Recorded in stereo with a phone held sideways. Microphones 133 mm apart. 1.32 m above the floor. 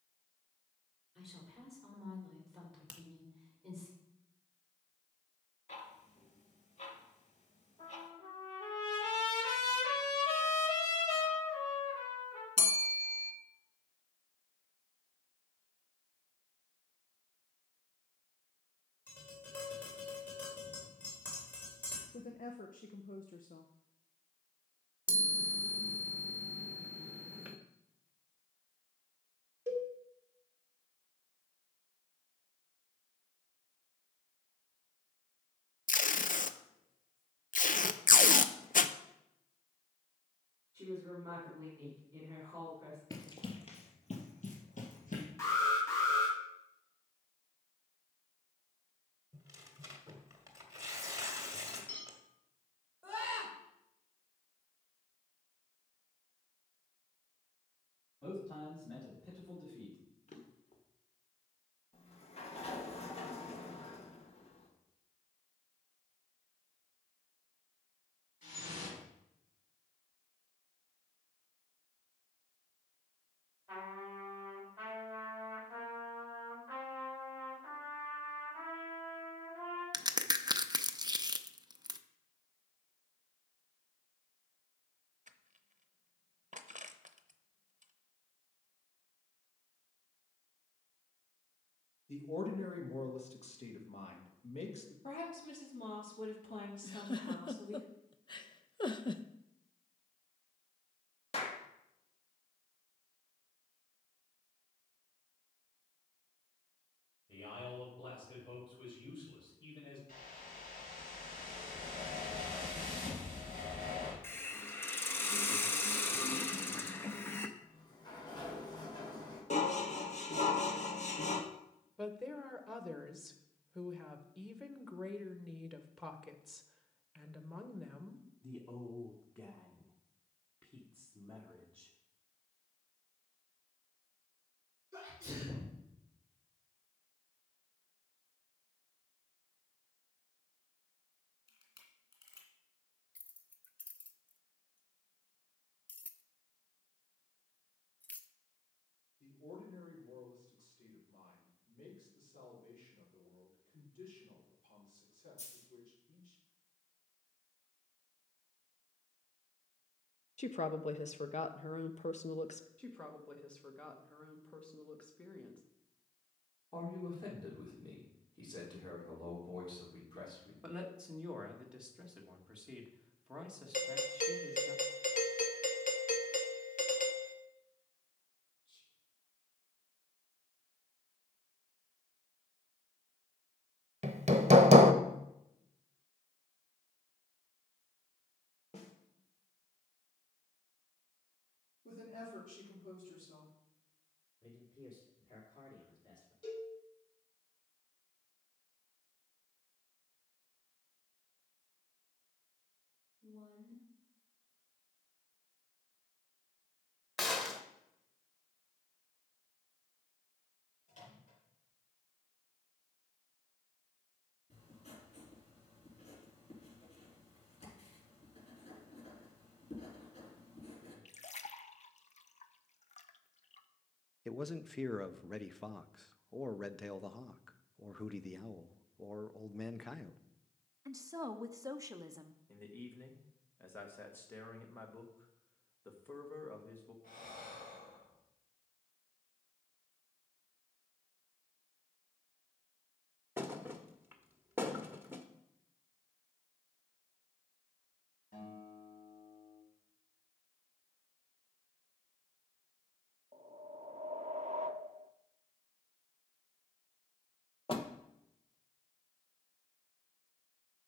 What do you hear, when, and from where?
1.1 s a woman speaking: centre (ahead or behind), 5.5 m
2.9 s a finger snap: 10° right (ahead or behind), 1.4 m
5.7 s ticking: 55° left (ahead or behind), 1.6 m
7.8 s a trumpet: 30° left (ahead or behind), 6.5 m
12.6 s a bell: 45° right (ahead or behind), 1.5 m
19.1 s tapping: 10° left (ahead or behind), 3.5 m
22.1 s a woman speaking: 70° left (ahead or behind), 0.8 m
25.1 s a chime: 10° right (ahead or behind), 1.0 m
29.7 s a cowbell: 15° right (ahead or behind), 1.9 m
35.9 s tape being pulled: 70° left (ahead or behind), 0.5 m
40.7 s a woman speaking: 20° right (ahead or behind), 5 m
43.1 s running footsteps: 25° left (ahead or behind), 1.6 m; by 45.3 s 65° left (ahead or behind), 3.5 m
45.4 s an alarm: 20° left (ahead or behind), 3 m
49.3 s tearing paper: 25° right (ahead or behind), 1.4 m
51.7 s cutlery clinking: 10° left (ahead or behind), 1.4 m
53.0 s a scream: 15° right (ahead or behind), 4.5 m
58.2 s a man speaking: 10° left (ahead or behind), 7 m
60.3 s a drawer: 55° left (ahead or behind), 1.6 m
61.9 s a sliding door: 45° left (ahead or behind), 1.4 m
68.4 s dripping: 60° left (ahead or behind), 5 m
73.7 s a trumpet: 15° right (ahead or behind), 6 m
79.9 s a crack: 30° right (ahead or behind), 0.5 m
85.3 s crushing: 60° right (ahead or behind), 0.7 m
92.1 s a man speaking: 50° left (ahead or behind), 1.9 m
95.0 s a woman speaking: 70° left (ahead or behind), 3.5 m
96.8 s a giggle: 30° left (ahead or behind), 0.6 m
101.3 s a clap: 45° left (ahead or behind), 1.6 m
107.3 s a man speaking: 35° left (ahead or behind), 6.5 m
110.1 s a whoosh: 85° left, 5 m
114.2 s a hiss: 15° left (ahead or behind), 0.9 m
117.6 s a sliding door: 30° left (ahead or behind), 4.5 m
119.5 s dishes clattering: 55° left (ahead or behind), 1.4 m
122.0 s a woman speaking: centre (ahead or behind), 1.2 m
128.4 s a man speaking: 10° left (ahead or behind), 1.1 m
134.9 s a sneeze: 20° right (ahead or behind), 6 m
141.5 s a camera shutter: 30° right (ahead or behind), 3 m
143.2 s keys jangling: 10° left (ahead or behind), 0.7 m
149.2 s a man speaking: 85° left, 5 m
155.4 s a dropped coin: 55° left (ahead or behind), 2.5 m
160.4 s a woman speaking: 55° left (ahead or behind), 0.8 m
162.8 s a woman speaking: 10° left (ahead or behind), 1.6 m
166.7 s a man speaking: 30° left (ahead or behind), 3.5 m
170.6 s a man speaking: 5° right (ahead or behind), 1.8 m
173.7 s a doorbell: 65° left (ahead or behind), 1.1 m
178.7 s whispering: 35° left (ahead or behind), 3.5 m
184.0 s hammering: 50° right (ahead or behind), 0.7 m
188.7 s a snare drum: 50° left (ahead or behind), 1.5 m
191.8 s a woman speaking: 70° left (ahead or behind), 4 m
194.4 s a man speaking: 35° left (ahead or behind), 3.5 m
196.4 s a cowbell: 35° left (ahead or behind), 6.5 m
203.2 s a woman speaking: 50° left (ahead or behind), 5 m
207.2 s a gunshot: centre (ahead or behind), 1.4 m
210.9 s a microwave: 55° left (ahead or behind), 5 m
214.5 s writing: 55° left (ahead or behind), 4 m
221.1 s a splash: 55° left (ahead or behind), 0.6 m
224.2 s a man speaking: centre (ahead or behind), 0.5 m
230.8 s a woman speaking: 25° right (ahead or behind), 0.7 m
232.5 s a man speaking: 15° left (ahead or behind), 1.6 m
237.0 s breathing: 75° left (ahead or behind), 2.0 m
243.4 s a thud: 15° right (ahead or behind), 1.0 m
248.3 s a guitar: 75° left (ahead or behind), 5 m
253.3 s a whoosh: 55° right (ahead or behind), 0.5 m
257.7 s a door slam: 40° left (ahead or behind), 1.0 m